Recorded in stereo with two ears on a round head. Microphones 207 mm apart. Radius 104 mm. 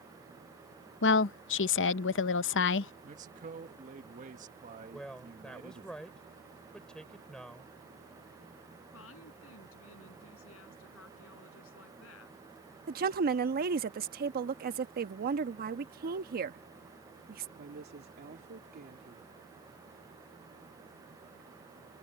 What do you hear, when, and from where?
1.0 s a woman speaking: 55° left (ahead or behind)
3.0 s a man speaking: 35° right (ahead or behind)
4.9 s a woman speaking: 5° left (ahead or behind)
8.9 s a woman speaking: 60° left (ahead or behind)
12.9 s a woman speaking: 40° right (ahead or behind)
17.6 s a woman speaking: 45° right (ahead or behind)